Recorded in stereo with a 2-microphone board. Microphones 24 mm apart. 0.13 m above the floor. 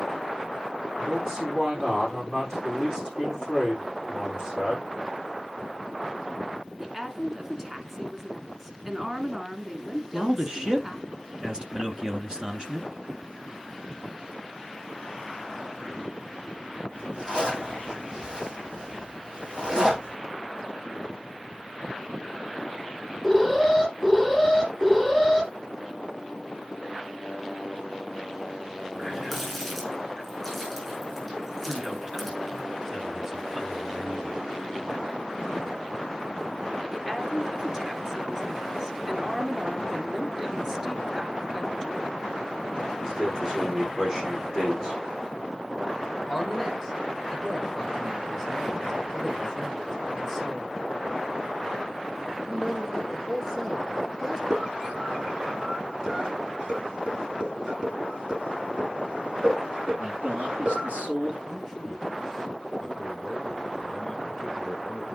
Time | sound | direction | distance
1.0 | a man speaking | 25° right (ahead or behind) | 7 m
6.8 | a woman speaking | 15° right (ahead or behind) | 1.2 m
10.1 | a man speaking | 30° right (ahead or behind) | 1.2 m
16.9 | a zipper | 30° right (ahead or behind) | 5.5 m
23.2 | an alarm | centre (ahead or behind) | 6.5 m
28.9 | a running tap | 5° left (ahead or behind) | 6 m
31.7 | a man speaking | 15° right (ahead or behind) | 1.4 m
36.9 | a woman speaking | 20° right (ahead or behind) | 1.7 m
43.0 | a man speaking | 25° right (ahead or behind) | 6.5 m
46.3 | a woman speaking | 10° right (ahead or behind) | 5 m
52.5 | a man speaking | 20° right (ahead or behind) | 2.0 m
54.5 | a scream | 35° right (ahead or behind) | 2.5 m
60.0 | a man speaking | 55° right (ahead or behind) | 3.5 m
61.5 | a man speaking | 5° right (ahead or behind) | 2.5 m